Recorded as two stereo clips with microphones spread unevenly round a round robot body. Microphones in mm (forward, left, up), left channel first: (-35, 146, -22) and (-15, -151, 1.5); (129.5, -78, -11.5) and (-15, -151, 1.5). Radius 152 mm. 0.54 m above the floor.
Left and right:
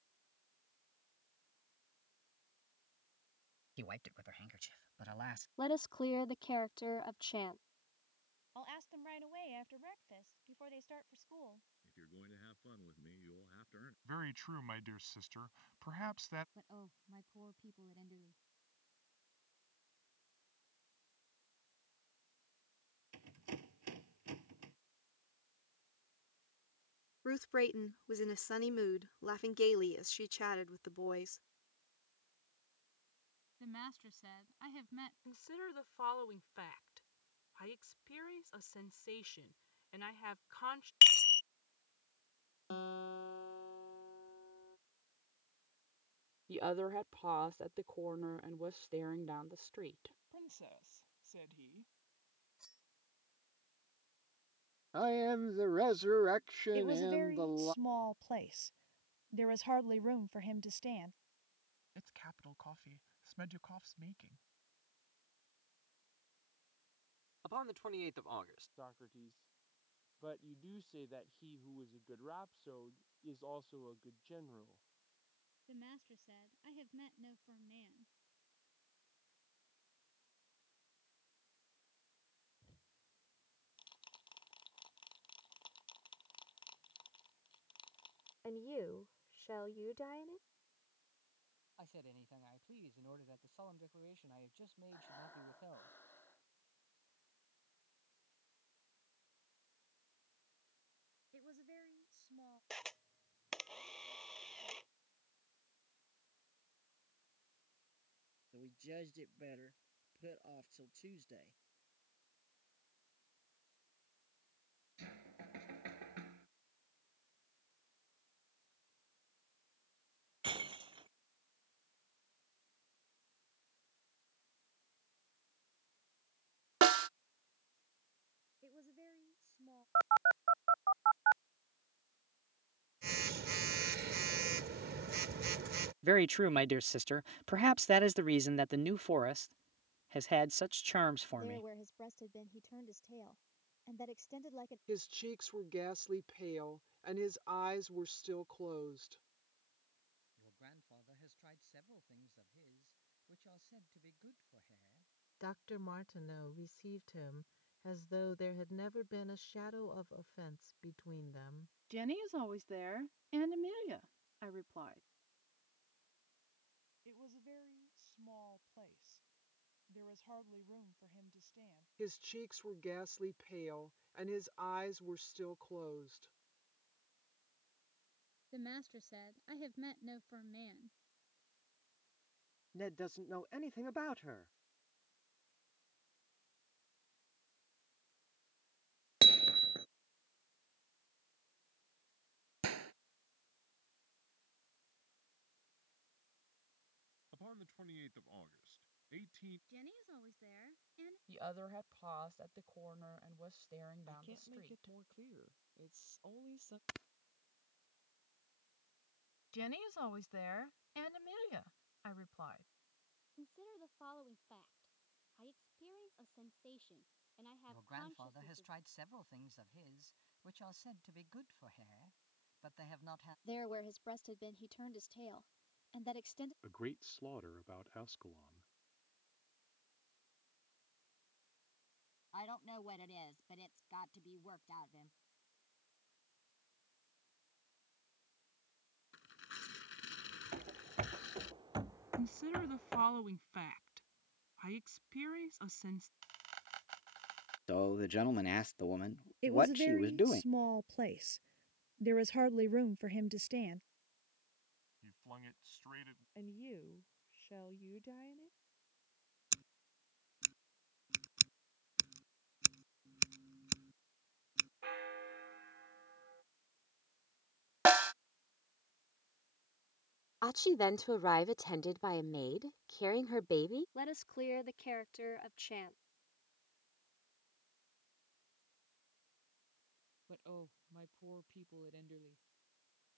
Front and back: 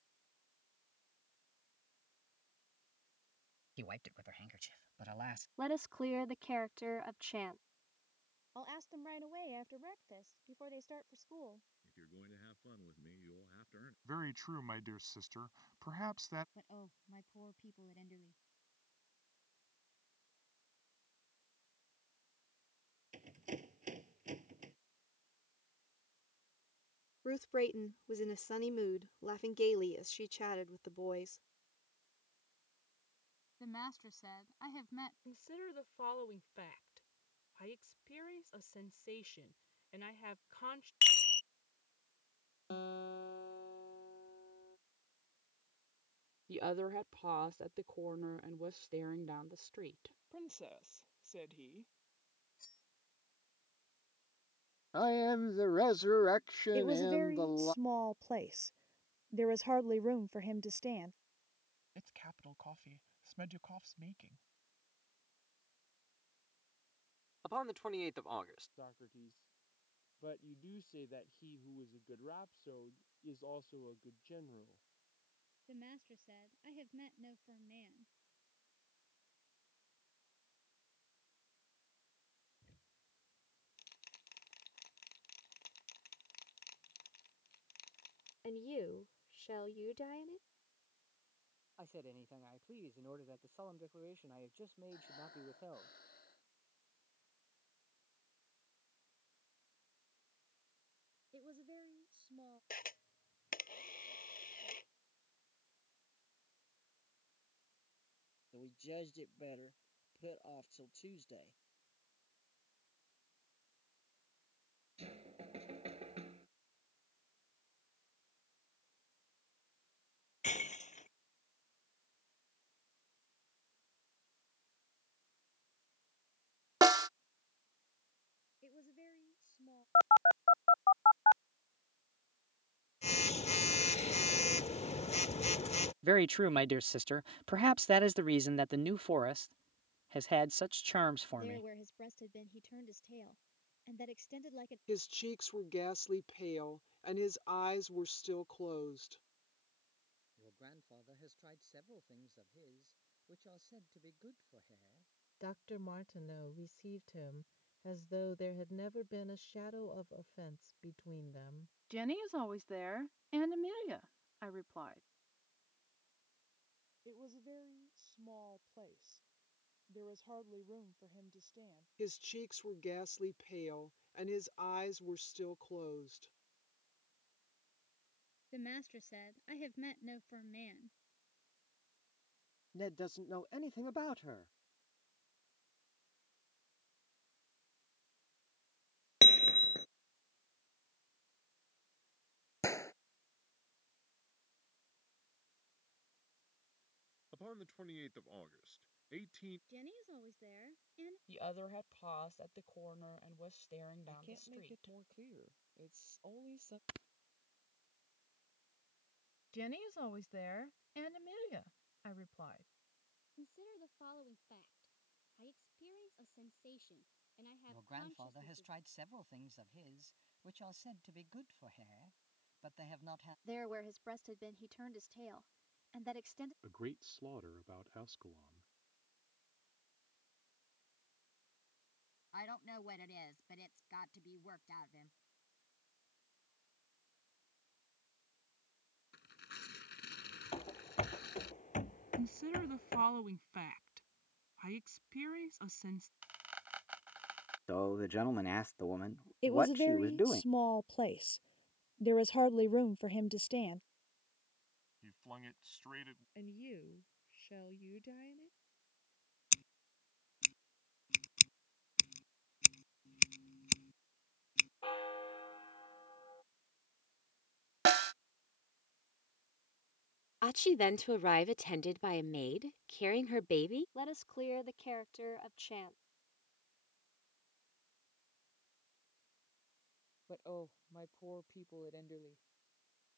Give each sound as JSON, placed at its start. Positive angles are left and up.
{"t": 3.8, "sound": "a man speaking", "azimuth_deg": -140}
{"t": 5.6, "sound": "a woman speaking", "azimuth_deg": 130}
{"t": 8.6, "sound": "a woman speaking", "azimuth_deg": -85}
{"t": 11.8, "sound": "a man speaking", "azimuth_deg": 40}
{"t": 14.1, "sound": "a man speaking", "azimuth_deg": -90}
{"t": 16.6, "sound": "a woman speaking", "azimuth_deg": -10}
{"t": 23.1, "sound": "a rattle", "azimuth_deg": -120}
{"t": 27.2, "sound": "a woman speaking", "azimuth_deg": 65}
{"t": 33.6, "sound": "a woman speaking", "azimuth_deg": -40}
{"t": 35.2, "sound": "a woman speaking", "azimuth_deg": 60}
{"t": 41.0, "sound": "a chime", "azimuth_deg": 60}
{"t": 42.7, "sound": "a guitar", "azimuth_deg": 45}
{"t": 46.5, "sound": "a woman speaking", "azimuth_deg": -155}
{"t": 50.3, "sound": "a woman speaking", "azimuth_deg": -65}
{"t": 52.6, "sound": "cutlery clinking", "azimuth_deg": 0}
{"t": 54.9, "sound": "a man speaking", "azimuth_deg": -10}
{"t": 56.7, "sound": "a woman speaking", "azimuth_deg": -80}
{"t": 62.0, "sound": "a woman speaking", "azimuth_deg": -125}
{"t": 67.4, "sound": "a man speaking", "azimuth_deg": -65}
{"t": 68.8, "sound": "a man speaking", "azimuth_deg": 5}
{"t": 75.7, "sound": "a woman speaking", "azimuth_deg": -130}
{"t": 82.6, "sound": "ticking", "azimuth_deg": 20}
{"t": 88.4, "sound": "a woman speaking", "azimuth_deg": 15}
{"t": 91.8, "sound": "a man speaking", "azimuth_deg": -75}
{"t": 94.9, "sound": "breathing", "azimuth_deg": 10}
{"t": 101.3, "sound": "a woman speaking", "azimuth_deg": -95}
{"t": 102.7, "sound": "a camera shutter", "azimuth_deg": 5}
{"t": 108.5, "sound": "a man speaking", "azimuth_deg": -25}
{"t": 115.0, "sound": "knocking", "azimuth_deg": -105}
{"t": 120.4, "sound": "breaking glass", "azimuth_deg": -10}
{"t": 126.8, "sound": "a snare drum", "azimuth_deg": -95}
{"t": 128.6, "sound": "a woman speaking", "azimuth_deg": -5}
{"t": 129.9, "sound": "a phone buzzing", "azimuth_deg": -25}
{"t": 136.0, "sound": "a man speaking", "azimuth_deg": -140}
{"t": 141.4, "sound": "a woman speaking", "azimuth_deg": 15}
{"t": 144.9, "sound": "a woman speaking", "azimuth_deg": -10}
{"t": 150.4, "sound": "a man speaking", "azimuth_deg": -90}
{"t": 155.4, "sound": "a woman speaking", "azimuth_deg": 55}
{"t": 161.9, "sound": "a woman speaking", "azimuth_deg": -75}
{"t": 167.1, "sound": "a woman speaking", "azimuth_deg": -90}
{"t": 172.0, "sound": "a woman speaking", "azimuth_deg": 0}
{"t": 178.5, "sound": "a woman speaking", "azimuth_deg": -10}
{"t": 182.7, "sound": "a man speaking", "azimuth_deg": 15}
{"t": 189.2, "sound": "hammering", "azimuth_deg": -15}
{"t": 192.6, "sound": "a gunshot", "azimuth_deg": -45}
{"t": 197.3, "sound": "a man speaking", "azimuth_deg": -65}
{"t": 199.7, "sound": "a woman speaking", "azimuth_deg": -110}
{"t": 201.3, "sound": "a woman speaking", "azimuth_deg": -10}
{"t": 204.1, "sound": "a woman speaking", "azimuth_deg": -130}
{"t": 206.9, "sound": "snoring", "azimuth_deg": 175}
{"t": 209.5, "sound": "a woman speaking", "azimuth_deg": 65}
{"t": 213.4, "sound": "a woman speaking", "azimuth_deg": 10}
{"t": 217.7, "sound": "a man speaking", "azimuth_deg": -115}
{"t": 223.4, "sound": "a woman speaking", "azimuth_deg": 120}
{"t": 226.6, "sound": "a man speaking", "azimuth_deg": 165}
{"t": 232.3, "sound": "a woman speaking", "azimuth_deg": 25}
{"t": 239.1, "sound": "tearing paper", "azimuth_deg": 40}
{"t": 240.5, "sound": "running footsteps", "azimuth_deg": -25}
{"t": 242.2, "sound": "a woman speaking", "azimuth_deg": -140}
{"t": 246.2, "sound": "a squeak", "azimuth_deg": -75}
{"t": 247.7, "sound": "a man speaking", "azimuth_deg": 85}
{"t": 249.4, "sound": "a woman speaking", "azimuth_deg": -25}
{"t": 255.0, "sound": "a man speaking", "azimuth_deg": -70}
{"t": 256.4, "sound": "a woman speaking", "azimuth_deg": 10}
{"t": 259.5, "sound": "scissors", "azimuth_deg": -10}
{"t": 264.8, "sound": "a bell", "azimuth_deg": -30}
{"t": 267.9, "sound": "a snare drum", "azimuth_deg": -170}
{"t": 270.4, "sound": "a woman speaking", "azimuth_deg": 20}
{"t": 273.9, "sound": "a woman speaking", "azimuth_deg": 50}
{"t": 280.3, "sound": "a woman speaking", "azimuth_deg": -40}